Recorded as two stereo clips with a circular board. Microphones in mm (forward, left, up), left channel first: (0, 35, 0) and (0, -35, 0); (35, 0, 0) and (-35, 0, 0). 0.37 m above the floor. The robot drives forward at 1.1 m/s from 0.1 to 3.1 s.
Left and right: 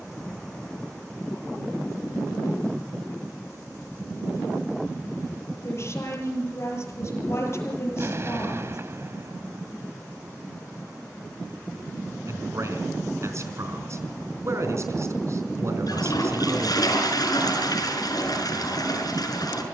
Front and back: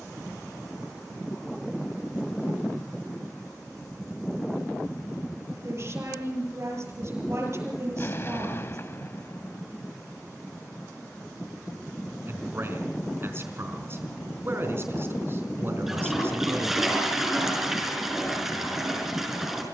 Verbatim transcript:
Their shining breast was whiter than scarlet, and gray as Franz. Where are these pistols? Wondered Mrs. and gave them back.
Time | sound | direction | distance
5.6 | a woman speaking | 135° left | 8 m
8.0 | an explosion | 45° right | 0.9 m
12.3 | a man speaking | 130° right | 4 m
15.9 | a toilet flushing | 95° left | 6 m